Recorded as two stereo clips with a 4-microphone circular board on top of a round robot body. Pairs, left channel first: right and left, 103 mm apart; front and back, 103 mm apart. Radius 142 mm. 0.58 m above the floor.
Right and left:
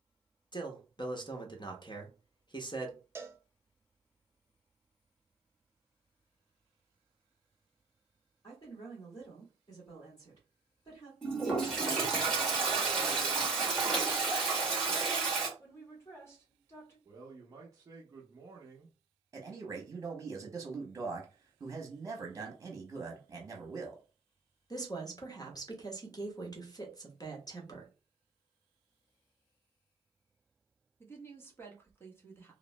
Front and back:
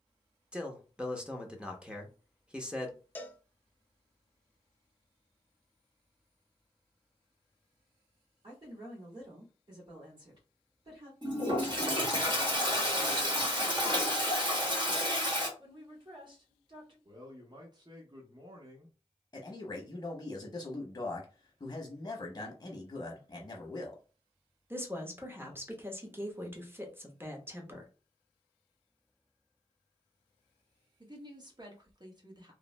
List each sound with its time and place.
0.5 s a man speaking: 105° right, 0.7 m
3.1 s a cowbell: 50° left, 0.7 m
8.4 s a woman speaking: 140° right, 1.8 m
11.2 s a toilet flushing: 170° right, 1.6 m
15.6 s a woman speaking: 150° right, 1.9 m
17.1 s a man speaking: 145° left, 0.9 m
19.3 s a man speaking: 35° left, 0.8 m
24.7 s a woman speaking: 120° right, 1.0 m
31.0 s a woman speaking: 150° right, 1.1 m